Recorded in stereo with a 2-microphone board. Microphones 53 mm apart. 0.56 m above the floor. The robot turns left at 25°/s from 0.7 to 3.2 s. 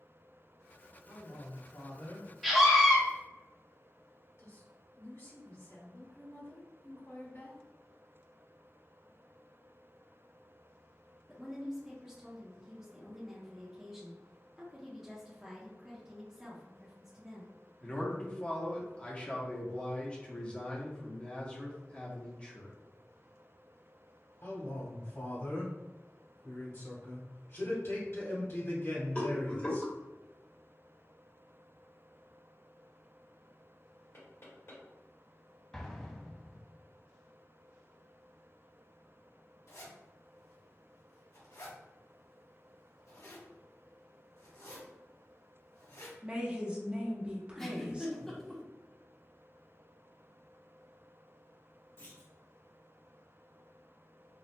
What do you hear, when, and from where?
1.1 s a man speaking: 150° left, 2.0 m; by 2.3 s 120° left, 2.0 m
2.4 s a scream: centre (ahead or behind), 1.0 m; by 3.0 s 5° right (ahead or behind), 1.0 m
4.4 s a woman speaking: 60° left (ahead or behind), 1.9 m
11.3 s a woman speaking: 10° right (ahead or behind), 0.7 m
17.8 s a man speaking: 20° left (ahead or behind), 0.7 m
24.4 s a man speaking: 50° left (ahead or behind), 1.8 m
29.1 s a rattle: 30° left (ahead or behind), 1.0 m
34.1 s knocking: 55° left (ahead or behind), 1.7 m
35.7 s an explosion: 15° left (ahead or behind), 0.7 m
39.7 s a zipper: 80° left, 1.2 m
46.2 s a woman speaking: 20° right (ahead or behind), 0.6 m
47.6 s a giggle: 5° left (ahead or behind), 1.0 m
52.0 s a clunk: 50° left (ahead or behind), 1.8 m